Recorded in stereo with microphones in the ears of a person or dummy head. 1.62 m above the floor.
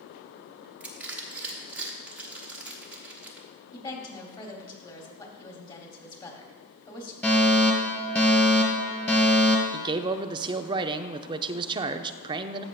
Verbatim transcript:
He begged to know further particulars of what he was indebted to his brother, but wished to... He gave over the sealed writing with which he was charged, praying the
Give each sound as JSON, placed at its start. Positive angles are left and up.
{"t": 0.8, "sound": "crushing", "side_deg": -5, "distance_m": 1.4}
{"t": 3.7, "sound": "a woman speaking", "side_deg": 25, "distance_m": 2.5}
{"t": 7.2, "sound": "a fire alarm", "side_deg": 10, "distance_m": 1.9}
{"t": 9.7, "sound": "a man speaking", "side_deg": -25, "distance_m": 0.5}